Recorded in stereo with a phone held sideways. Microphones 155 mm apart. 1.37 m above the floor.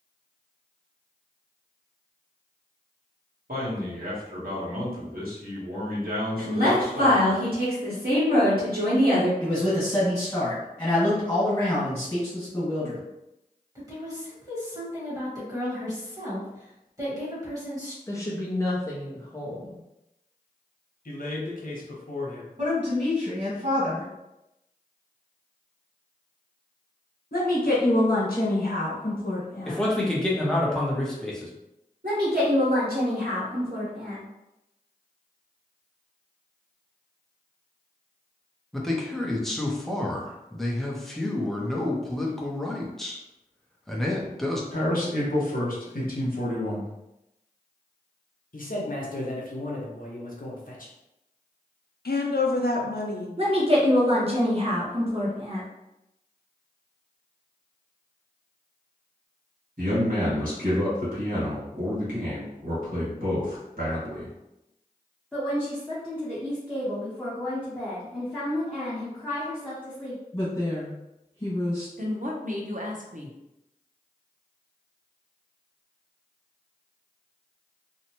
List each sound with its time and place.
3.5 s a man speaking: 70° right (ahead or behind), 1.1 m
6.4 s a woman speaking: 70° right (ahead or behind), 1.2 m
9.4 s a man speaking: 25° left (ahead or behind), 1.4 m
13.8 s a woman speaking: 20° right (ahead or behind), 1.0 m
18.1 s a woman speaking: 20° left (ahead or behind), 0.6 m
21.1 s a man speaking: 65° left (ahead or behind), 0.8 m
22.6 s a woman speaking: 50° right (ahead or behind), 1.4 m
27.3 s a woman speaking: 70° left (ahead or behind), 1.0 m
29.6 s a man speaking: 5° left (ahead or behind), 0.8 m
32.0 s a woman speaking: 75° right (ahead or behind), 1.3 m
38.7 s a man speaking: centre (ahead or behind), 0.6 m
44.7 s a man speaking: 65° left (ahead or behind), 1.0 m
48.5 s a man speaking: 60° left (ahead or behind), 0.8 m
52.0 s a woman speaking: 85° left, 0.5 m
53.4 s a woman speaking: 40° right (ahead or behind), 0.8 m
59.8 s a man speaking: 65° right (ahead or behind), 1.6 m
65.3 s a woman speaking: 5° left (ahead or behind), 0.8 m
70.3 s a woman speaking: 25° left (ahead or behind), 1.4 m
72.0 s a woman speaking: 55° right (ahead or behind), 0.6 m